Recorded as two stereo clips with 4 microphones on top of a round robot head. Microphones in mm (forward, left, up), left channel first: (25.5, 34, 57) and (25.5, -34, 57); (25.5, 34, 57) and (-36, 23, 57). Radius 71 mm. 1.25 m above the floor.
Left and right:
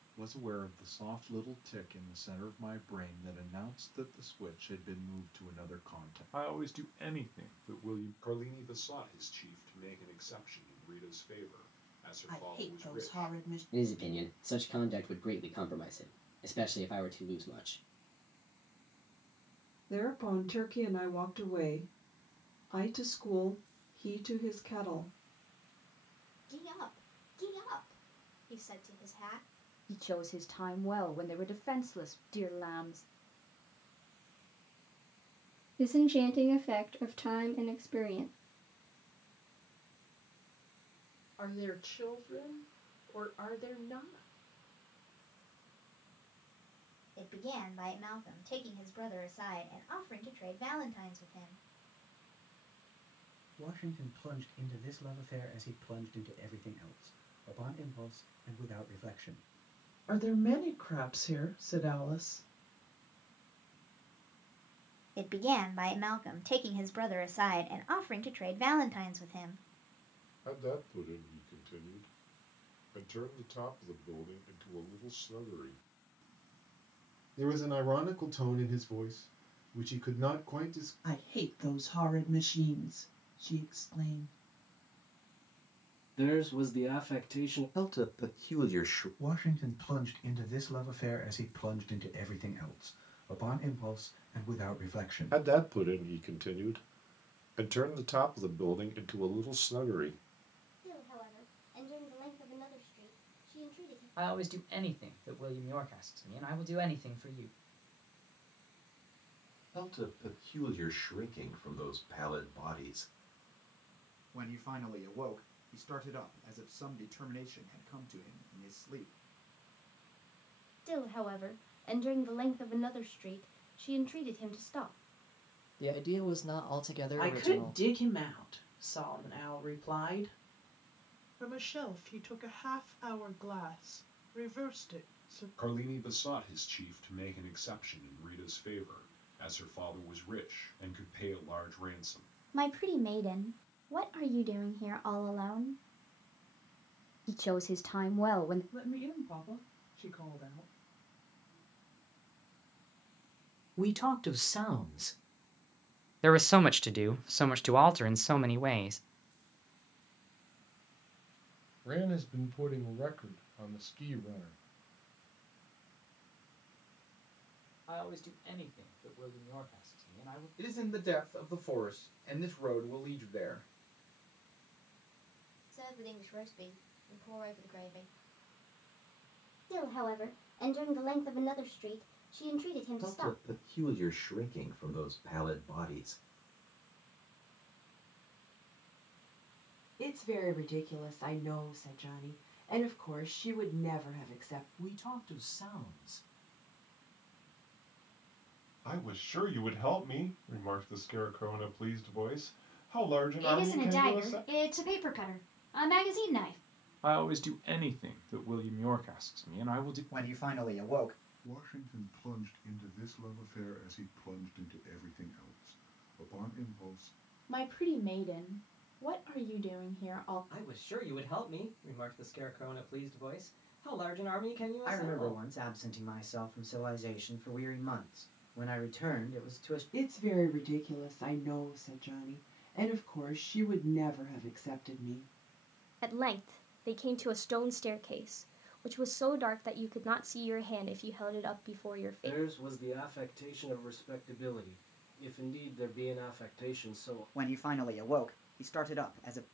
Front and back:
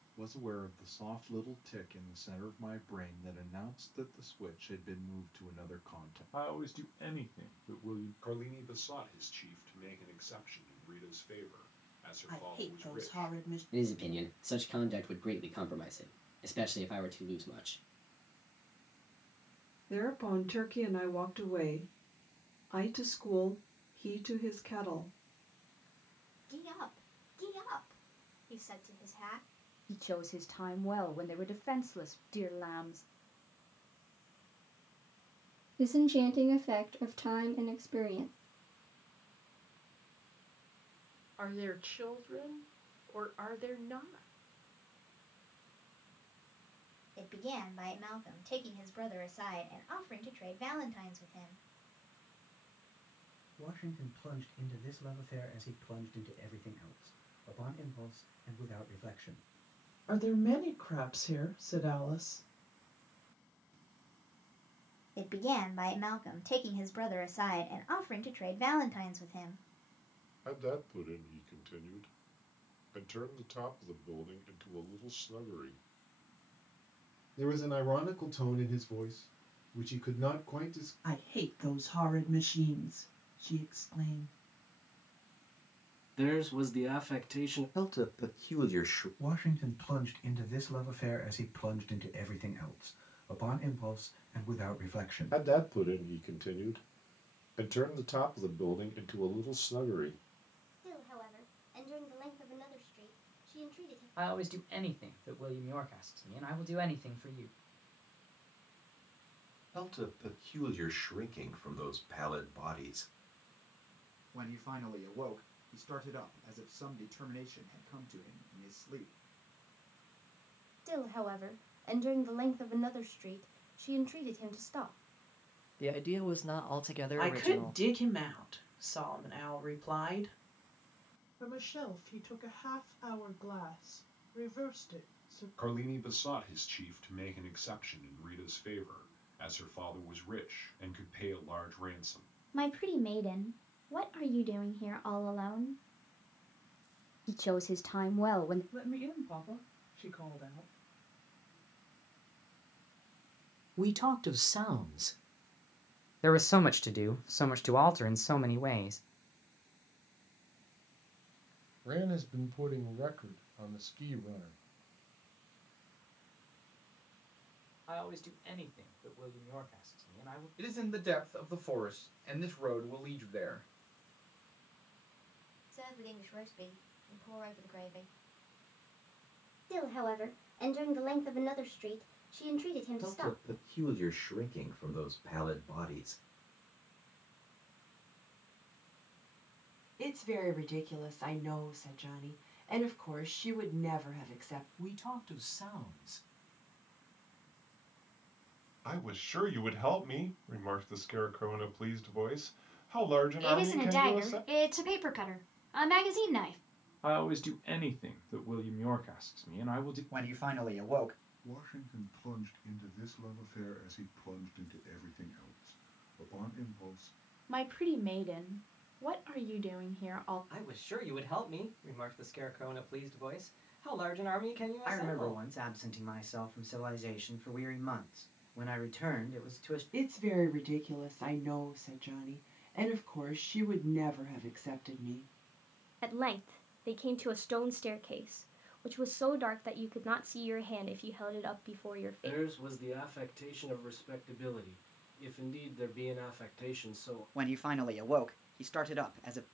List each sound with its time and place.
0.2 s a man speaking: 75° right, 1.4 m
6.3 s a man speaking: 5° right, 0.7 m
8.2 s a man speaking: 65° left, 1.9 m
12.3 s a woman speaking: 55° left, 1.9 m
13.7 s a man speaking: 110° left, 1.9 m
19.9 s a woman speaking: 70° left, 1.8 m
26.5 s a woman speaking: 65° left, 2.0 m
29.9 s a woman speaking: 50° left, 1.1 m
35.8 s a woman speaking: 155° right, 0.6 m
41.4 s a woman speaking: 125° left, 1.0 m
47.2 s a woman speaking: 95° left, 2.5 m
53.6 s a man speaking: 60° right, 1.5 m
60.1 s a woman speaking: 45° left, 1.4 m
65.2 s a woman speaking: 35° right, 0.8 m
70.5 s a man speaking: 105° left, 1.7 m
77.4 s a man speaking: 50° right, 1.3 m
81.0 s a woman speaking: 60° left, 2.5 m
86.2 s a man speaking: 105° left, 2 m
87.8 s a man speaking: 45° left, 0.8 m
89.2 s a man speaking: 65° left, 2.5 m
95.3 s a man speaking: 40° right, 0.9 m
100.8 s a woman speaking: 100° left, 2.5 m
104.2 s a man speaking: 100° right, 1.3 m
109.7 s a man speaking: 95° left, 2 m
114.3 s a man speaking: 130° right, 1.4 m
120.9 s a woman speaking: 160° left, 0.9 m
125.8 s a man speaking: 75° left, 0.6 m
127.2 s a woman speaking: 100° left, 1.9 m
131.4 s a woman speaking: 5° left, 1.1 m
135.6 s a man speaking: 75° left, 2.5 m
142.5 s a woman speaking: 60° right, 0.9 m
147.3 s a woman speaking: 45° left, 0.7 m
148.7 s a woman speaking: 70° left, 1.6 m
153.8 s a man speaking: straight behind, 0.6 m
156.2 s a man speaking: 5° right, 0.5 m
161.8 s a man speaking: straight behind, 0.8 m
167.9 s a man speaking: 85° left, 2.5 m
170.6 s a man speaking: 105° left, 1.5 m
175.7 s a woman speaking: 65° left, 2.5 m
179.7 s a woman speaking: 90° left, 2 m
183.0 s a man speaking: 45° left, 1.5 m
190.0 s a woman speaking: 100° left, 2.5 m
194.8 s a man speaking: 95° left, 2.5 m
198.8 s a man speaking: 105° left, 1.6 m
203.4 s a woman speaking: 110° left, 1.8 m
207.0 s a man speaking: 65° right, 1.0 m
210.1 s a man speaking: 125° left, 1.2 m
211.4 s a man speaking: 45° left, 1.6 m
217.5 s a woman speaking: 120° left, 1.0 m
220.5 s a man speaking: 90° left, 1.6 m
224.8 s a man speaking: 80° left, 1.7 m
229.9 s a woman speaking: 120° left, 1.5 m
236.0 s a woman speaking: 115° right, 0.6 m
242.2 s a man speaking: 85° left, 2 m
247.3 s a man speaking: 115° left, 0.7 m